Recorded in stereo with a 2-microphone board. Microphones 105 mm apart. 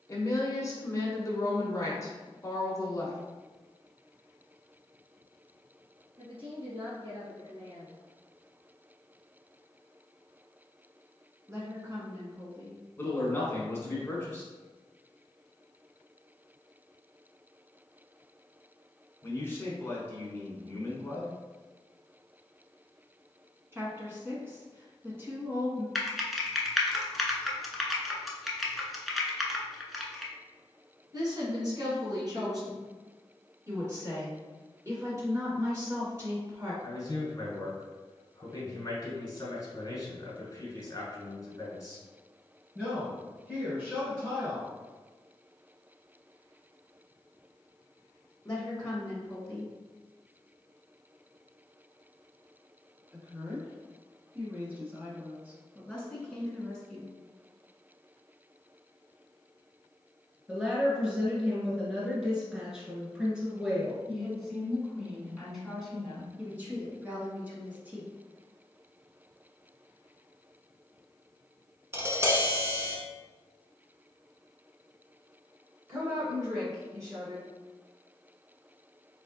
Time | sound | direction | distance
0.1 | a woman speaking | 30° left (ahead or behind) | 1.2 m
6.2 | a woman speaking | 55° right (ahead or behind) | 1.9 m
11.5 | a woman speaking | 25° right (ahead or behind) | 1.1 m
13.0 | a man speaking | 25° left (ahead or behind) | 1.3 m
19.2 | a man speaking | 25° left (ahead or behind) | 1.2 m
23.7 | a woman speaking | 20° right (ahead or behind) | 1.1 m
25.9 | typing on a keyboard | centre (ahead or behind) | 0.7 m
31.1 | a woman speaking | 40° right (ahead or behind) | 1.4 m
33.7 | a woman speaking | 30° right (ahead or behind) | 2.0 m
36.8 | a man speaking | 35° left (ahead or behind) | 1.3 m
42.8 | a man speaking | 10° right (ahead or behind) | 1.5 m
48.5 | a woman speaking | 10° left (ahead or behind) | 1.1 m
53.1 | a woman speaking | 20° right (ahead or behind) | 1.5 m
55.8 | a woman speaking | 5° left (ahead or behind) | 1.4 m
60.5 | a woman speaking | 5° right (ahead or behind) | 1.5 m
64.1 | a woman speaking | centre (ahead or behind) | 1.5 m
66.4 | a woman speaking | 15° right (ahead or behind) | 1.1 m
71.9 | tapping | 25° right (ahead or behind) | 0.9 m
75.9 | a woman speaking | 35° right (ahead or behind) | 1.8 m